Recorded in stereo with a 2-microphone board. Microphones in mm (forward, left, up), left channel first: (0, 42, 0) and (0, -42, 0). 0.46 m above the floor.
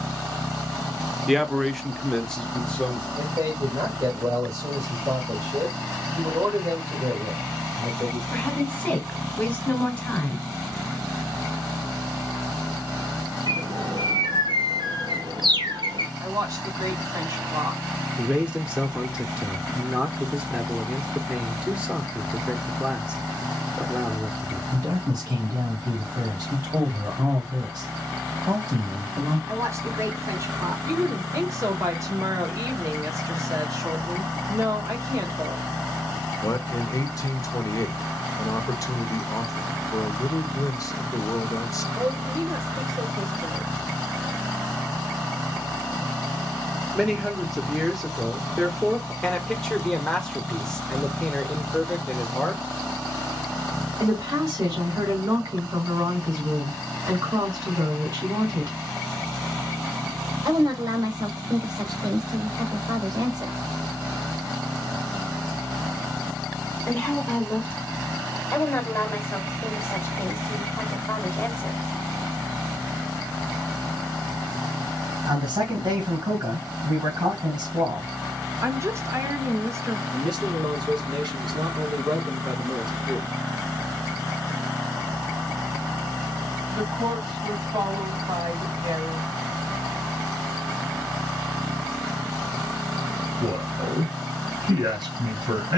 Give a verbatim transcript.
The aberration commences when some... If they did not get well as soon as he thought they should, he would order them to their room. And if they did... For heaven's sake, waste no more time. I watched the great French clock. He raised himself on tiptoe and knocked with his pebble against the pane too softly to break the glass, but loud enough to do. The darkness came down through the forest. He told her all this. Haltingly, I watched the great French clock. You wouldn't think so by tomorrow evening, Esther said shortly. No, I can't go. But in eighteen twenty-eight, an opportunity offered for a little glimpse of the world outside. Oh, we must speak so hastily. Many hundreds of years ago, therefore, can a picture be a masterpiece and the painter imperfect in his art? In the passage, I heard a knocking from Veronica's room and crossed to learn what she wanted. I will not allow myself to think of such things till we have your father's answer. And how have I left? I will not allow myself to think of such things till we have your father's answer. On the second day from Coca, we were caught in a squall. I'm just ironing Mister And Mister Malone's resignation was not only welcomed by the militant group. The course was followed by the carriage. Well, he asked me for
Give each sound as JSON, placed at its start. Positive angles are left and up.
{"t": 1.3, "sound": "a man speaking", "side_deg": -5, "distance_m": 0.9}
{"t": 3.2, "sound": "a man speaking", "side_deg": -35, "distance_m": 3.0}
{"t": 8.3, "sound": "a woman speaking", "side_deg": 25, "distance_m": 1.8}
{"t": 13.5, "sound": "a bird", "side_deg": -70, "distance_m": 1.9}
{"t": 16.2, "sound": "a woman speaking", "side_deg": -45, "distance_m": 3.5}
{"t": 18.2, "sound": "a man speaking", "side_deg": -10, "distance_m": 0.9}
{"t": 24.7, "sound": "a man speaking", "side_deg": -45, "distance_m": 2.5}
{"t": 29.5, "sound": "a woman speaking", "side_deg": -40, "distance_m": 1.5}
{"t": 30.9, "sound": "a woman speaking", "side_deg": -40, "distance_m": 2.0}
{"t": 36.4, "sound": "a man speaking", "side_deg": 45, "distance_m": 1.0}
{"t": 42.0, "sound": "a woman speaking", "side_deg": -50, "distance_m": 2.0}
{"t": 46.9, "sound": "a woman speaking", "side_deg": -5, "distance_m": 1.6}
{"t": 49.2, "sound": "a man speaking", "side_deg": 5, "distance_m": 1.5}
{"t": 54.0, "sound": "a woman speaking", "side_deg": -50, "distance_m": 3.5}
{"t": 60.5, "sound": "a woman speaking", "side_deg": -55, "distance_m": 2.5}
{"t": 66.9, "sound": "a woman speaking", "side_deg": 20, "distance_m": 1.7}
{"t": 68.5, "sound": "a woman speaking", "side_deg": 30, "distance_m": 1.6}
{"t": 75.3, "sound": "a man speaking", "side_deg": -65, "distance_m": 3.0}
{"t": 78.6, "sound": "a woman speaking", "side_deg": -35, "distance_m": 1.0}
{"t": 80.1, "sound": "a man speaking", "side_deg": -65, "distance_m": 3.5}
{"t": 86.7, "sound": "a woman speaking", "side_deg": -60, "distance_m": 3.5}
{"t": 93.4, "sound": "a man speaking", "side_deg": -65, "distance_m": 3.0}